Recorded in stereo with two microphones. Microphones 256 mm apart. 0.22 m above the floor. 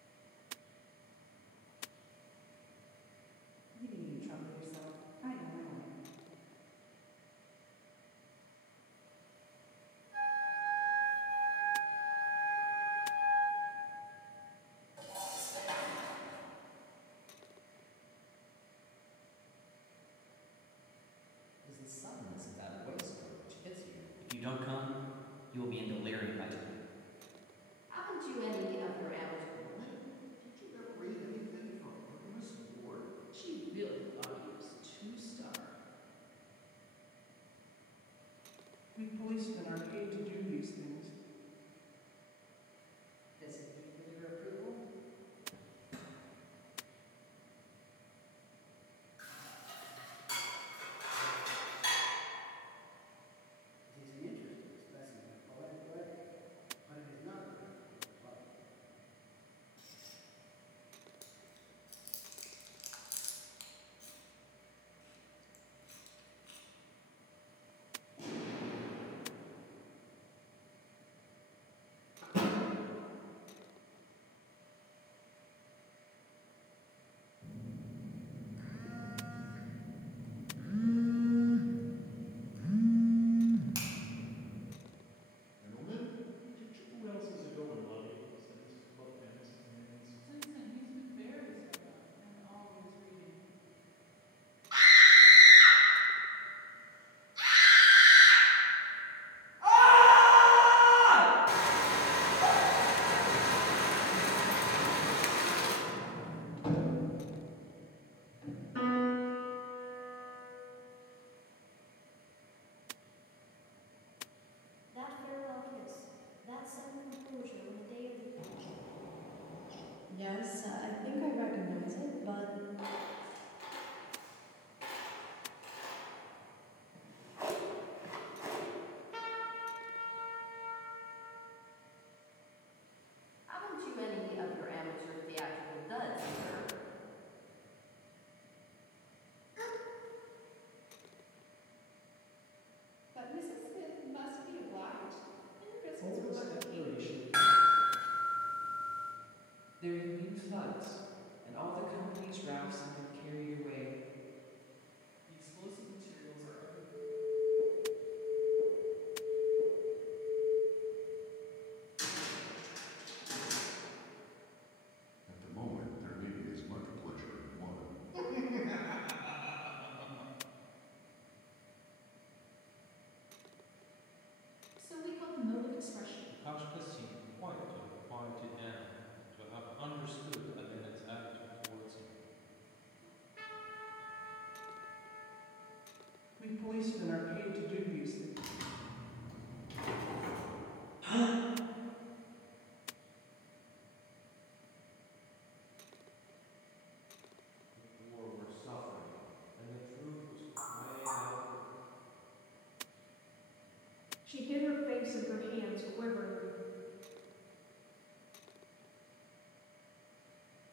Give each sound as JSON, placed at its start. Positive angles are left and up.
{"t": 3.8, "sound": "a woman speaking", "side_deg": -15, "distance_m": 1.0}
{"t": 10.1, "sound": "a flute", "side_deg": -70, "distance_m": 1.1}
{"t": 15.0, "sound": "dishes clattering", "side_deg": -15, "distance_m": 0.8}
{"t": 21.6, "sound": "a man speaking", "side_deg": -30, "distance_m": 1.0}
{"t": 24.2, "sound": "a man speaking", "side_deg": -5, "distance_m": 1.1}
{"t": 27.9, "sound": "a woman speaking", "side_deg": -30, "distance_m": 1.7}
{"t": 29.5, "sound": "a man speaking", "side_deg": 15, "distance_m": 1.9}
{"t": 33.3, "sound": "a woman speaking", "side_deg": -40, "distance_m": 1.4}
{"t": 39.0, "sound": "a woman speaking", "side_deg": 30, "distance_m": 1.2}
{"t": 43.4, "sound": "a man speaking", "side_deg": 0, "distance_m": 1.8}
{"t": 45.5, "sound": "a drawer", "side_deg": -50, "distance_m": 1.1}
{"t": 49.2, "sound": "dishes clattering", "side_deg": 65, "distance_m": 2.0}
{"t": 53.9, "sound": "a man speaking", "side_deg": -15, "distance_m": 1.9}
{"t": 59.8, "sound": "a squeak", "side_deg": 20, "distance_m": 0.9}
{"t": 61.2, "sound": "chewing", "side_deg": 55, "distance_m": 0.8}
{"t": 68.2, "sound": "an explosion", "side_deg": 25, "distance_m": 1.1}
{"t": 72.2, "sound": "a thud", "side_deg": -80, "distance_m": 1.8}
{"t": 77.4, "sound": "a phone buzzing", "side_deg": -5, "distance_m": 0.5}
{"t": 83.8, "sound": "a finger snap", "side_deg": -15, "distance_m": 1.5}
{"t": 85.6, "sound": "a man speaking", "side_deg": 45, "distance_m": 1.6}
{"t": 86.9, "sound": "a man speaking", "side_deg": 15, "distance_m": 1.2}
{"t": 90.2, "sound": "a woman speaking", "side_deg": -10, "distance_m": 1.2}
{"t": 94.7, "sound": "a scream", "side_deg": -15, "distance_m": 1.9}
{"t": 101.5, "sound": "crushing", "side_deg": 35, "distance_m": 0.8}
{"t": 105.9, "sound": "a sliding door", "side_deg": 20, "distance_m": 0.8}
{"t": 108.8, "sound": "a piano", "side_deg": 55, "distance_m": 1.7}
{"t": 114.9, "sound": "a woman speaking", "side_deg": -25, "distance_m": 1.1}
{"t": 118.4, "sound": "a bird", "side_deg": 30, "distance_m": 0.5}
{"t": 120.1, "sound": "a woman speaking", "side_deg": -20, "distance_m": 1.0}
{"t": 122.8, "sound": "a dropped coin", "side_deg": 75, "distance_m": 1.8}
{"t": 127.0, "sound": "a drawer", "side_deg": -10, "distance_m": 0.8}
{"t": 128.8, "sound": "a trumpet", "side_deg": 0, "distance_m": 1.3}
{"t": 133.5, "sound": "a woman speaking", "side_deg": 5, "distance_m": 0.9}
{"t": 136.2, "sound": "a gunshot", "side_deg": -30, "distance_m": 1.6}
{"t": 139.6, "sound": "a gasp", "side_deg": 40, "distance_m": 0.6}
{"t": 143.2, "sound": "a woman speaking", "side_deg": -25, "distance_m": 1.1}
{"t": 146.0, "sound": "a man speaking", "side_deg": -30, "distance_m": 1.6}
{"t": 147.3, "sound": "a chime", "side_deg": -10, "distance_m": 2.0}
{"t": 149.8, "sound": "a woman speaking", "side_deg": -30, "distance_m": 1.5}
{"t": 155.3, "sound": "a man speaking", "side_deg": 0, "distance_m": 1.4}
{"t": 156.9, "sound": "an alarm", "side_deg": -30, "distance_m": 2.0}
{"t": 162.0, "sound": "a cupboard door", "side_deg": 60, "distance_m": 1.1}
{"t": 165.3, "sound": "a man speaking", "side_deg": 20, "distance_m": 1.1}
{"t": 168.1, "sound": "laughter", "side_deg": -15, "distance_m": 1.3}
{"t": 174.8, "sound": "a woman speaking", "side_deg": -15, "distance_m": 1.5}
{"t": 176.3, "sound": "a man speaking", "side_deg": -20, "distance_m": 1.1}
{"t": 183.0, "sound": "a trumpet", "side_deg": -35, "distance_m": 0.8}
{"t": 186.4, "sound": "a woman speaking", "side_deg": 5, "distance_m": 1.5}
{"t": 188.4, "sound": "tearing paper", "side_deg": 50, "distance_m": 1.1}
{"t": 191.0, "sound": "a gasp", "side_deg": -85, "distance_m": 1.5}
{"t": 197.8, "sound": "a man speaking", "side_deg": 15, "distance_m": 1.7}
{"t": 200.6, "sound": "knocking", "side_deg": -10, "distance_m": 1.5}
{"t": 204.3, "sound": "a woman speaking", "side_deg": 5, "distance_m": 1.7}